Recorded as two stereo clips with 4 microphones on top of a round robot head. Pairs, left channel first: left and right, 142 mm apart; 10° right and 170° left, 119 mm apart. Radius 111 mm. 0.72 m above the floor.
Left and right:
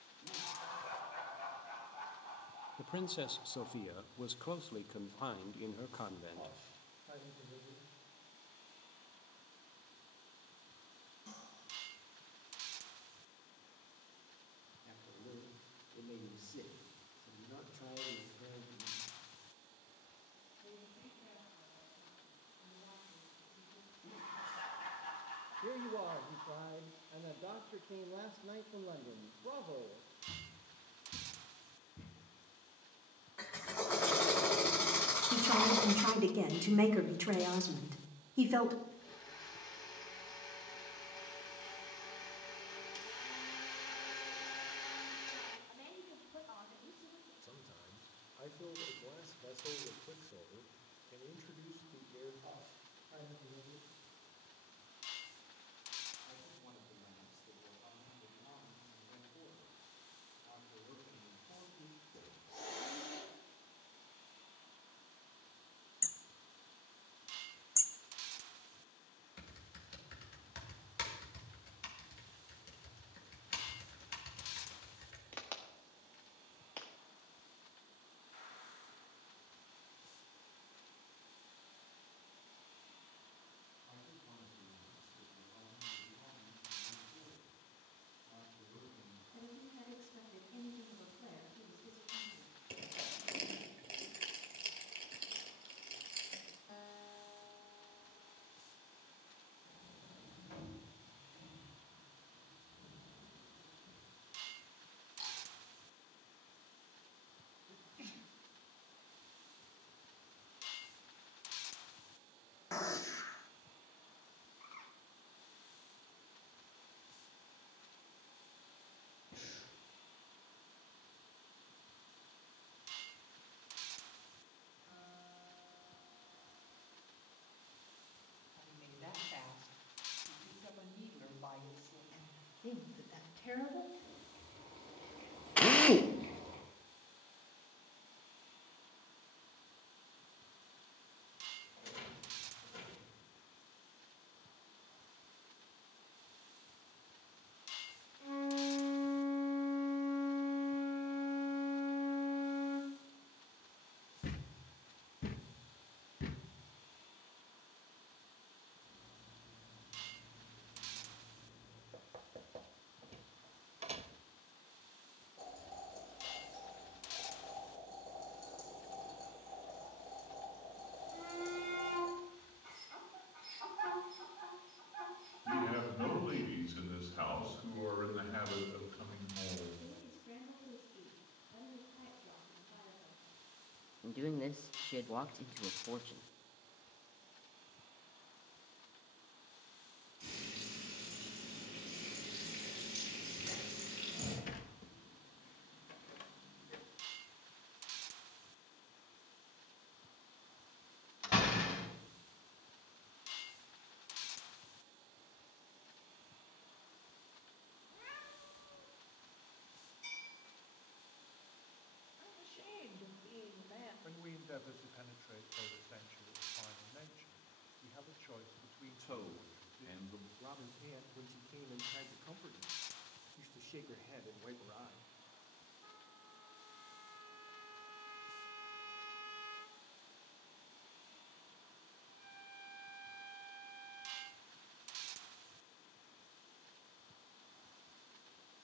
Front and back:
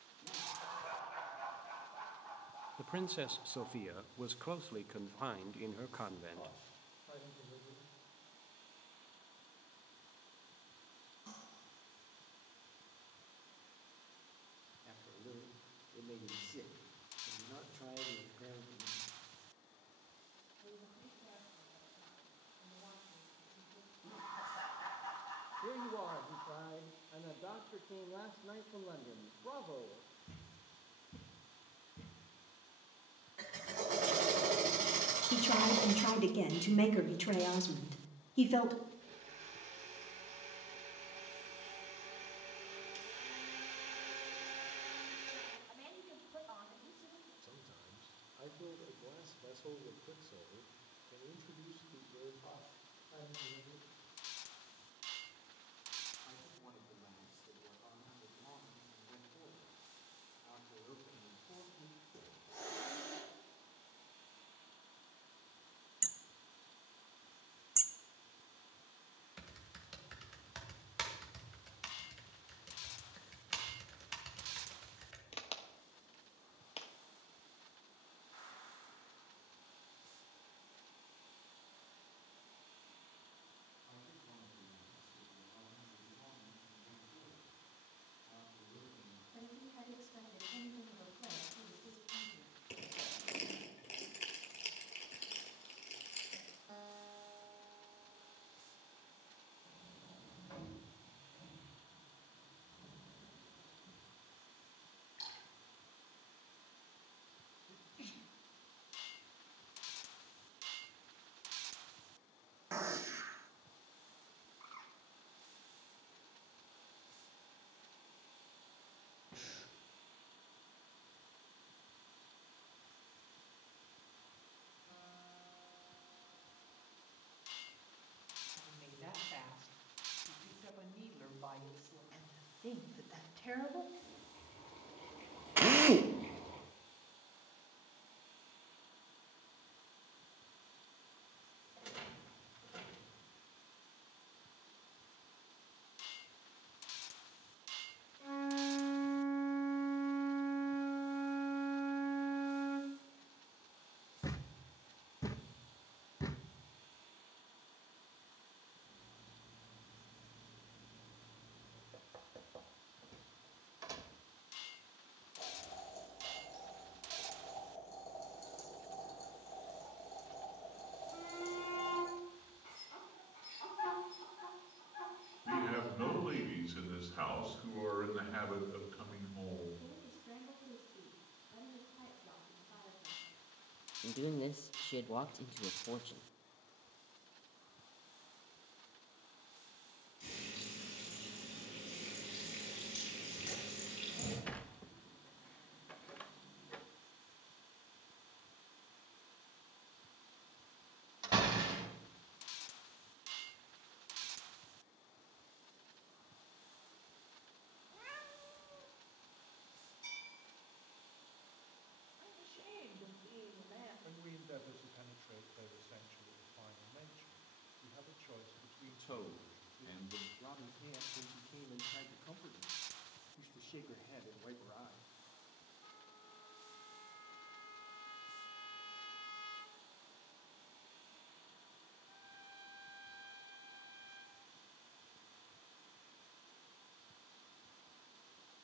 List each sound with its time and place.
0.2 s laughter: 95° left, 2.5 m; by 3.8 s 70° left, 5.5 m
2.8 s a man speaking: 100° left, 0.6 m
6.3 s a man speaking: 45° right, 1.6 m
11.3 s cutlery clinking: 40° left, 5.5 m
14.8 s a man speaking: 90° left, 2.5 m
20.6 s a woman speaking: 45° left, 5.5 m
24.0 s laughter: 50° left, 5.5 m
25.6 s a man speaking: 85° right, 0.7 m
30.3 s a thud: 10° left, 1.6 m
33.4 s a drill: 165° left, 1.4 m
35.3 s a woman speaking: 20° right, 1.6 m
38.9 s a blender: 150° left, 2.0 m
45.7 s a woman speaking: 75° left, 6 m
47.4 s a man speaking: 150° left, 1.3 m
52.4 s a man speaking: 40° right, 1.7 m
56.2 s a man speaking: 55° left, 3 m
62.1 s a hiss: 60° left, 4.5 m
66.0 s hammering: 95° left, 0.8 m
69.4 s typing on a keyboard: 80° left, 2.5 m
75.3 s a crack: 15° left, 1.3 m
78.3 s a gunshot: 40° left, 4 m
83.9 s a man speaking: 15° right, 7.5 m
89.3 s a woman speaking: 50° left, 7.5 m
92.7 s crushing: 35° right, 1.6 m
96.7 s a guitar: 110° left, 1.3 m
99.7 s a sliding door: 45° left, 4 m
105.2 s a splash: 40° right, 6 m
107.7 s a sneeze: 20° right, 1.6 m
112.7 s a gunshot: 130° left, 0.9 m
114.6 s a bird: 45° left, 1.8 m
119.3 s breathing: 85° left, 3 m
124.9 s a guitar: 20° right, 7 m
128.6 s a woman speaking: 90° left, 5 m
132.1 s a woman speaking: 80° left, 2.5 m
133.9 s boiling: 30° right, 9 m
135.6 s a drill: 150° left, 0.9 m
141.8 s a rattle: 90° left, 4.5 m
148.2 s a flute: 55° left, 2.5 m
154.2 s a thud: 55° left, 0.5 m
158.8 s cutlery clinking: 20° left, 5 m
161.9 s knocking: 130° right, 0.6 m
165.4 s boiling: 20° left, 3.5 m
171.1 s a shout: straight ahead, 6 m
175.4 s a man speaking: 85° left, 7.5 m
179.8 s a woman speaking: 50° left, 7 m
184.0 s a man speaking: 10° left, 0.6 m
190.2 s frying: 30° right, 7.5 m
194.4 s a sliding door: 70° left, 0.8 m
201.2 s a door slam: 120° left, 3 m
207.9 s a cat meowing: 90° left, 1.4 m
210.0 s a bell: 40° left, 8.5 m
212.2 s a woman speaking: 120° left, 3.5 m
214.0 s a man speaking: 160° left, 1.4 m
218.9 s a man speaking: 30° left, 1.4 m
220.4 s a man speaking: 35° right, 1.0 m
225.8 s a trumpet: 25° right, 1.0 m
232.1 s a trumpet: 110° left, 2.5 m